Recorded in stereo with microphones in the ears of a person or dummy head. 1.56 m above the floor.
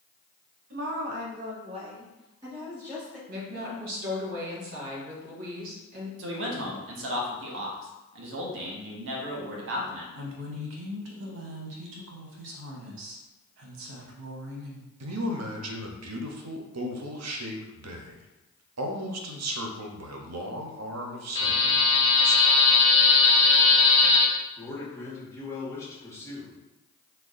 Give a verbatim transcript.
Tomorrow I am going away, and I was just th- McNutt was stowed away inside with Louise and So he went home and set off with the ox, and his old dame knew never a word about the matter. And when he came to the land, he took off his harness and sat roaring and... Can you imagine a beautiful oval-shaped bay, almost encircled by a long arm of sand? Lord had granted Buell wish to pursue.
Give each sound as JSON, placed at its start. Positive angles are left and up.
{"t": 0.7, "sound": "a woman speaking", "side_deg": -45, "distance_m": 0.7}
{"t": 3.3, "sound": "a woman speaking", "side_deg": -55, "distance_m": 1.9}
{"t": 6.2, "sound": "a man speaking", "side_deg": -70, "distance_m": 1.1}
{"t": 10.2, "sound": "a woman speaking", "side_deg": -60, "distance_m": 0.8}
{"t": 15.0, "sound": "a man speaking", "side_deg": -85, "distance_m": 0.7}
{"t": 21.4, "sound": "a buzzer", "side_deg": 30, "distance_m": 1.6}
{"t": 24.6, "sound": "a man speaking", "side_deg": 15, "distance_m": 1.1}